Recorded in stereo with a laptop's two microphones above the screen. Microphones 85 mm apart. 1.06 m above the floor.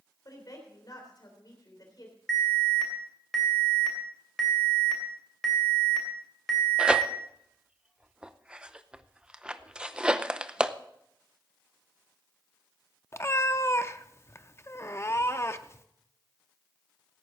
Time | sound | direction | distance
0.2 | a woman speaking | 50° left (ahead or behind) | 3.5 m
2.3 | an alarm | centre (ahead or behind) | 3 m
6.8 | tearing paper | 10° right (ahead or behind) | 0.7 m
13.1 | a cat meowing | 35° left (ahead or behind) | 0.6 m